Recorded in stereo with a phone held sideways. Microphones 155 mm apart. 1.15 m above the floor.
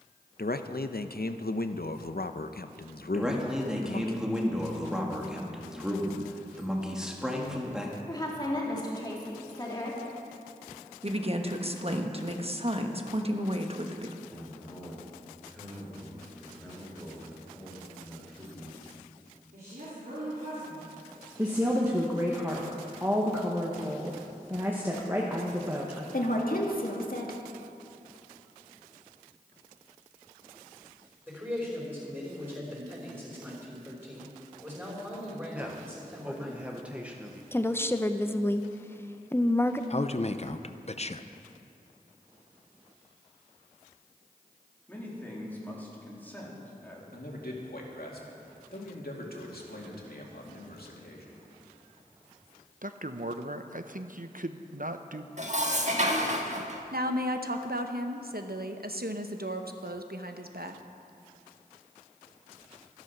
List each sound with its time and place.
0.4 s a man speaking: 80° left, 0.6 m
3.1 s a man speaking: 5° right (ahead or behind), 1.8 m
8.1 s a woman speaking: 25° left (ahead or behind), 2.5 m
11.0 s a woman speaking: 40° right (ahead or behind), 1.1 m
14.3 s a man speaking: centre (ahead or behind), 4.5 m
19.5 s a woman speaking: 75° right (ahead or behind), 3 m
21.4 s a woman speaking: 15° right (ahead or behind), 1.3 m
26.1 s a woman speaking: 70° left (ahead or behind), 2 m
31.3 s a man speaking: 15° right (ahead or behind), 5 m
35.5 s a man speaking: 10° right (ahead or behind), 1.0 m
37.5 s a woman speaking: 15° left (ahead or behind), 0.7 m
39.9 s a man speaking: 45° left (ahead or behind), 0.6 m
44.9 s a man speaking: 15° left (ahead or behind), 3 m
47.1 s a man speaking: 80° left, 2.5 m
52.8 s a man speaking: 60° right (ahead or behind), 0.7 m
55.4 s dishes clattering: 50° right (ahead or behind), 1.2 m
56.9 s a woman speaking: 80° right, 0.9 m